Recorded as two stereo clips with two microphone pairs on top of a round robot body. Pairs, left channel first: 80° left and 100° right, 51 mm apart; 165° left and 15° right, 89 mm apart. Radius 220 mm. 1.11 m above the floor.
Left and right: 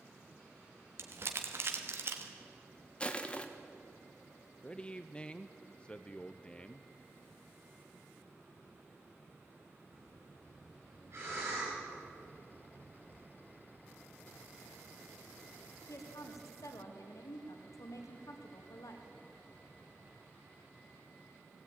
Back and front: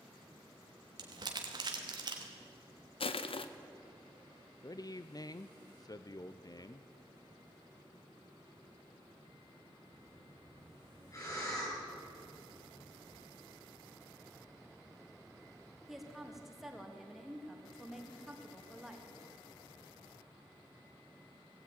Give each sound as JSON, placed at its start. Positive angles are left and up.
{"t": 1.0, "sound": "crumpling", "azimuth_deg": -55, "distance_m": 1.1}
{"t": 3.0, "sound": "crushing", "azimuth_deg": 150, "distance_m": 0.8}
{"t": 4.6, "sound": "a man speaking", "azimuth_deg": 150, "distance_m": 0.8}
{"t": 9.9, "sound": "breathing", "azimuth_deg": -140, "distance_m": 8.5}
{"t": 15.9, "sound": "a woman speaking", "azimuth_deg": 75, "distance_m": 1.8}